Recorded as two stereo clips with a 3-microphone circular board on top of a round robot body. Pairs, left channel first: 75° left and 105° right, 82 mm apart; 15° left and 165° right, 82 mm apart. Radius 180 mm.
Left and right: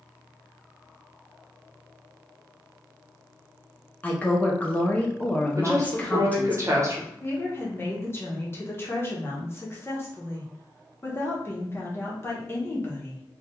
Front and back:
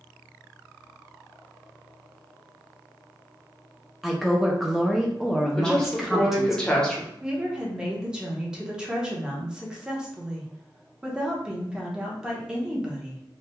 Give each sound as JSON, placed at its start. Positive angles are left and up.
{"t": 4.0, "sound": "a woman speaking", "azimuth_deg": 115, "distance_m": 0.7}
{"t": 5.6, "sound": "a woman speaking", "azimuth_deg": -65, "distance_m": 1.1}
{"t": 7.2, "sound": "a woman speaking", "azimuth_deg": 120, "distance_m": 1.1}